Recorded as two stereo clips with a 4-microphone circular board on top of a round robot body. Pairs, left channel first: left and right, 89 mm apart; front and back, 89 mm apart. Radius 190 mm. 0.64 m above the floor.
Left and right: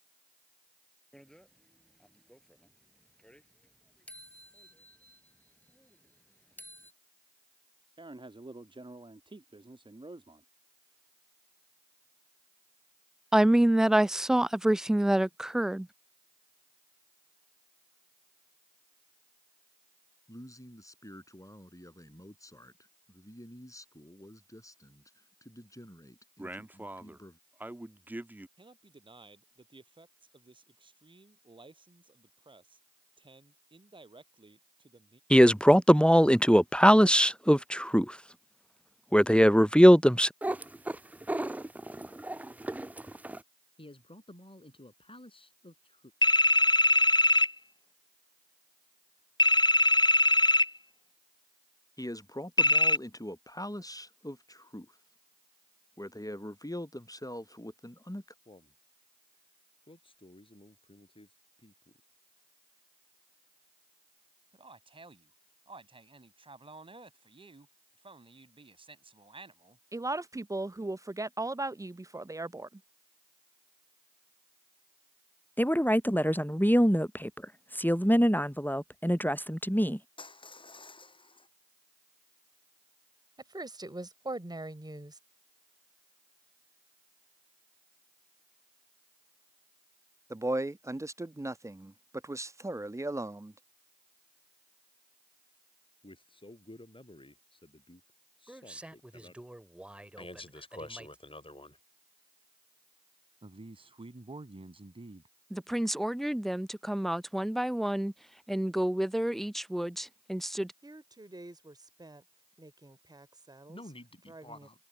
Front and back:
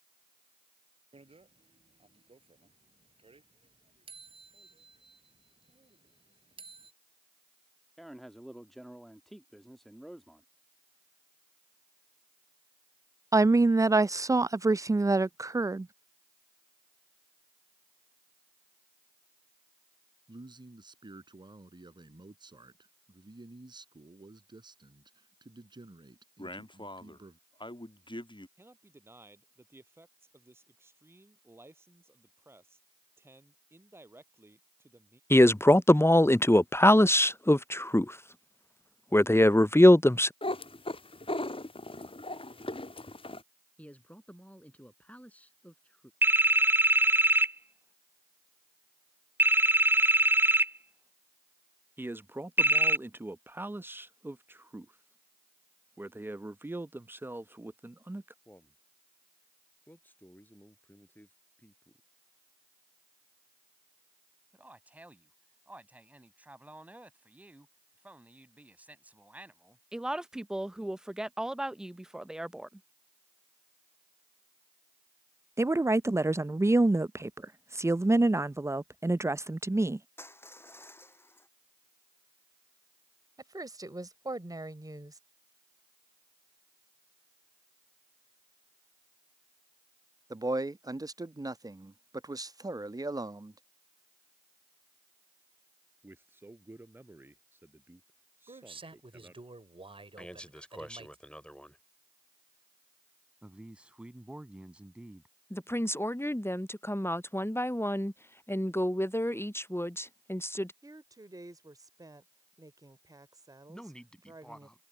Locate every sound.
1.1 s a bicycle bell: 175° left; by 6.9 s 160° left
8.0 s a man speaking: 85° right
13.3 s a woman speaking: 170° right
20.3 s a man speaking: 145° left
26.4 s a man speaking: 20° right
28.6 s a man speaking: 115° right
35.3 s a man speaking: 20° left
40.4 s a cat meowing: 15° right
43.8 s a man speaking: 75° left
46.2 s a phone ringing: 115° left
52.0 s a man speaking: 120° left
58.5 s a man speaking: 70° left
64.5 s a man speaking: 105° right
69.9 s a woman speaking: 100° right
75.6 s a woman speaking: 145° left
80.2 s crushing: 65° left
83.4 s a woman speaking: 130° right
90.3 s a man speaking: 140° right
96.0 s a man speaking: 115° left
98.5 s a man speaking: 170° right
100.2 s a man speaking: 80° left
103.4 s a man speaking: 100° right
105.5 s a woman speaking: 5° left
110.8 s a woman speaking: 130° right
113.7 s a man speaking: 80° left